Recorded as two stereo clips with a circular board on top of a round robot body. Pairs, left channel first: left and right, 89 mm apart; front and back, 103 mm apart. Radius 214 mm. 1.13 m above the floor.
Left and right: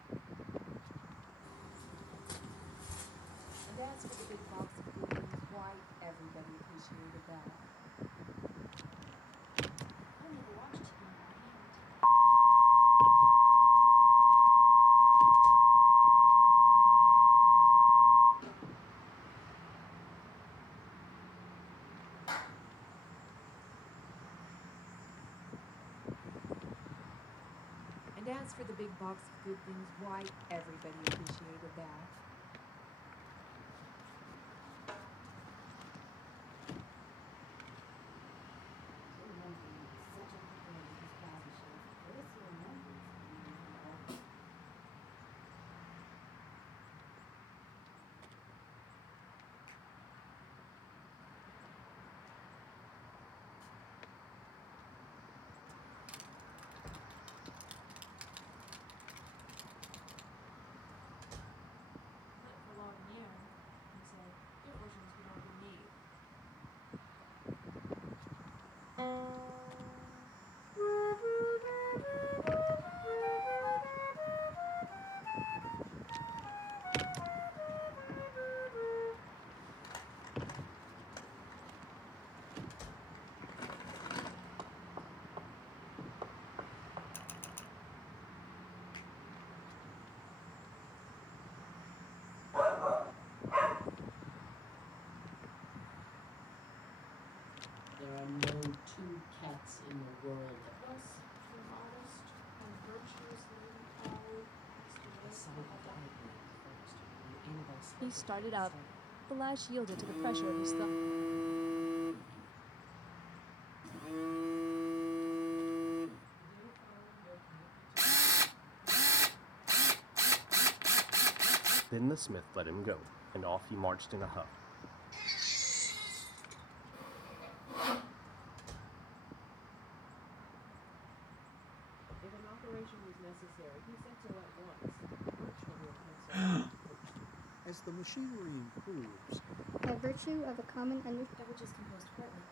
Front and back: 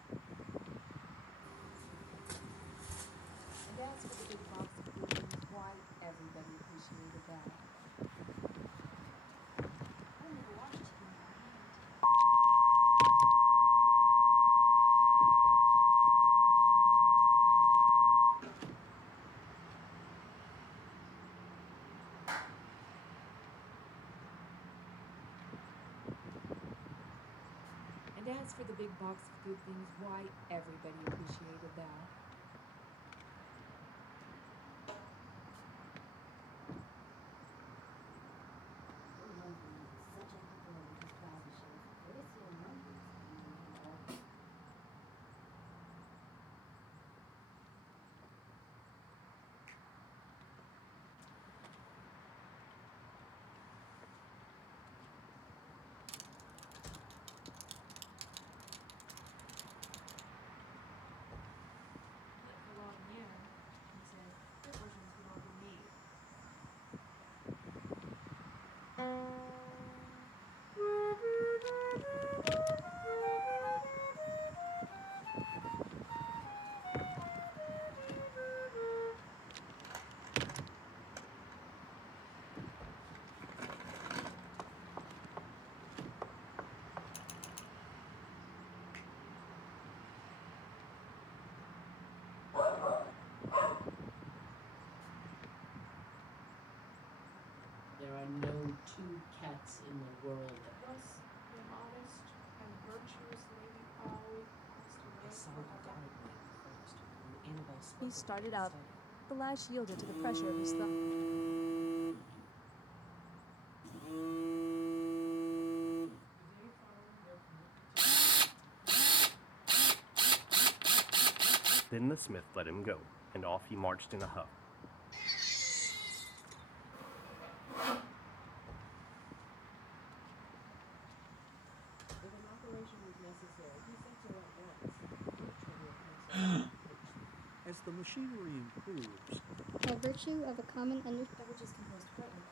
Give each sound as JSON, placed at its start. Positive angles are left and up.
{"t": 1.4, "sound": "footsteps", "azimuth_deg": 115, "distance_m": 6.0}
{"t": 3.7, "sound": "a woman speaking", "azimuth_deg": -45, "distance_m": 2.0}
{"t": 10.2, "sound": "a woman speaking", "azimuth_deg": 80, "distance_m": 4.0}
{"t": 12.0, "sound": "an alarm", "azimuth_deg": 25, "distance_m": 1.6}
{"t": 18.4, "sound": "a snare drum", "azimuth_deg": 110, "distance_m": 7.0}
{"t": 22.3, "sound": "a clap", "azimuth_deg": 115, "distance_m": 4.0}
{"t": 28.2, "sound": "a woman speaking", "azimuth_deg": 175, "distance_m": 1.1}
{"t": 34.9, "sound": "a snare drum", "azimuth_deg": 10, "distance_m": 3.5}
{"t": 39.2, "sound": "a woman speaking", "azimuth_deg": 80, "distance_m": 8.5}
{"t": 44.1, "sound": "a snare drum", "azimuth_deg": 110, "distance_m": 5.0}
{"t": 49.7, "sound": "a finger snap", "azimuth_deg": 110, "distance_m": 9.0}
{"t": 56.1, "sound": "crushing", "azimuth_deg": -165, "distance_m": 0.7}
{"t": 62.4, "sound": "a woman speaking", "azimuth_deg": 75, "distance_m": 5.5}
{"t": 69.0, "sound": "a guitar", "azimuth_deg": -50, "distance_m": 1.8}
{"t": 70.8, "sound": "a flute", "azimuth_deg": 65, "distance_m": 0.5}
{"t": 73.0, "sound": "a flute", "azimuth_deg": 35, "distance_m": 0.6}
{"t": 79.8, "sound": "crumpling", "azimuth_deg": 120, "distance_m": 2.5}
{"t": 84.6, "sound": "knocking", "azimuth_deg": -95, "distance_m": 1.9}
{"t": 87.1, "sound": "a camera shutter", "azimuth_deg": 25, "distance_m": 0.7}
{"t": 88.9, "sound": "a finger snap", "azimuth_deg": 110, "distance_m": 9.5}
{"t": 92.5, "sound": "a shout", "azimuth_deg": -15, "distance_m": 0.8}
{"t": 98.0, "sound": "a woman speaking", "azimuth_deg": 100, "distance_m": 8.5}
{"t": 100.8, "sound": "a woman speaking", "azimuth_deg": 100, "distance_m": 6.0}
{"t": 105.2, "sound": "a woman speaking", "azimuth_deg": 90, "distance_m": 4.0}
{"t": 108.0, "sound": "a woman speaking", "azimuth_deg": -55, "distance_m": 0.6}
{"t": 109.9, "sound": "a phone buzzing", "azimuth_deg": -10, "distance_m": 1.2}
{"t": 116.3, "sound": "a woman speaking", "azimuth_deg": 110, "distance_m": 6.5}
{"t": 118.0, "sound": "a drill", "azimuth_deg": -145, "distance_m": 1.1}
{"t": 121.9, "sound": "a man speaking", "azimuth_deg": -70, "distance_m": 0.6}
{"t": 125.1, "sound": "a baby crying", "azimuth_deg": -50, "distance_m": 1.7}
{"t": 126.9, "sound": "sawing", "azimuth_deg": 65, "distance_m": 1.9}
{"t": 132.2, "sound": "a woman speaking", "azimuth_deg": -15, "distance_m": 1.9}
{"t": 136.3, "sound": "a gasp", "azimuth_deg": -150, "distance_m": 0.8}
{"t": 137.7, "sound": "a man speaking", "azimuth_deg": 120, "distance_m": 0.7}
{"t": 139.8, "sound": "a woman speaking", "azimuth_deg": -145, "distance_m": 0.7}
{"t": 141.4, "sound": "a woman speaking", "azimuth_deg": 60, "distance_m": 4.5}